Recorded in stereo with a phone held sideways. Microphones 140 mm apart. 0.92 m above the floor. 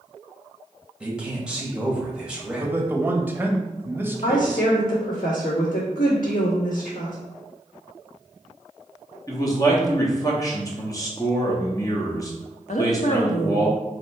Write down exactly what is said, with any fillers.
They can't see over this red. But the one ten in this case... I stared at the professor with a good deal of mistrust. It was like the reflections from a score of mirrors placed around the wall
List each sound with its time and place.
1.0 s a man speaking: 10° right (ahead or behind), 1.2 m
2.6 s a man speaking: 15° right (ahead or behind), 0.7 m
4.2 s a woman speaking: 75° left (ahead or behind), 1.5 m
9.3 s a man speaking: 25° left (ahead or behind), 0.9 m
12.7 s a woman speaking: 60° left (ahead or behind), 0.7 m